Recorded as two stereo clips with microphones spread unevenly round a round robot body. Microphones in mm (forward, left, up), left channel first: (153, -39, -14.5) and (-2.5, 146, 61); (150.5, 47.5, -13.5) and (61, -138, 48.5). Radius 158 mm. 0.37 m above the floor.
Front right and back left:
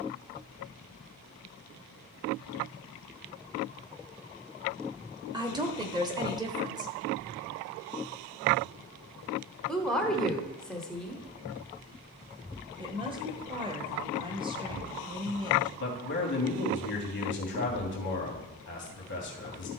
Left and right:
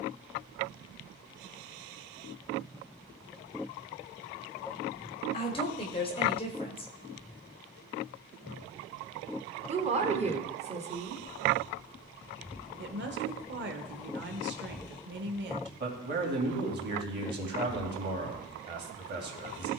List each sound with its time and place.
5.3 s a woman speaking: 45° left, 1.2 m
9.7 s a woman speaking: 65° right, 1.2 m
12.8 s a woman speaking: 145° right, 0.9 m
15.8 s a man speaking: 75° right, 3 m